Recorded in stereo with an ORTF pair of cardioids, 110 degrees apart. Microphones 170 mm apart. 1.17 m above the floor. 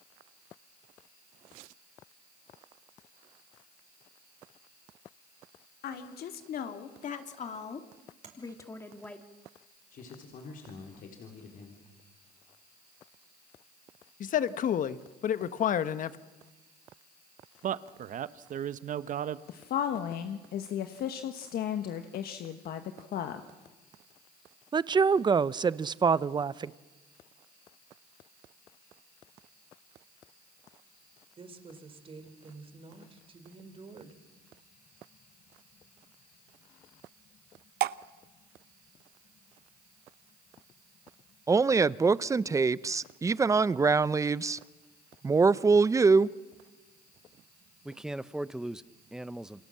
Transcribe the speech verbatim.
I just know, that's all, retorted White. She sits upon her stone and takes no heed of him. He said it coolly, but it required an effort. But perhaps there is no god of... The following is the official standard issued by the club. Let Joe go, said his father, laughing. This was a state of things not to be endured. Only at books and tapes, even on ground leaves. More fool you. We can't afford to lose animals of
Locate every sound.
5.8 s a woman speaking: 70° left, 3 m; by 9.2 s 5° left, 2.5 m
8.2 s tapping: 50° right, 5.5 m
9.9 s a man speaking: 55° left, 4 m
14.2 s a man speaking: 50° left, 1.1 m
17.6 s a man speaking: 50° right, 1.0 m
19.5 s a woman speaking: 65° left, 1.4 m
24.7 s a woman speaking: 25° right, 0.7 m
31.4 s a woman speaking: 30° right, 3.5 m
37.8 s dripping: 65° right, 0.7 m
41.5 s a woman speaking: 20° right, 0.6 m
47.9 s a man speaking: 5° right, 0.8 m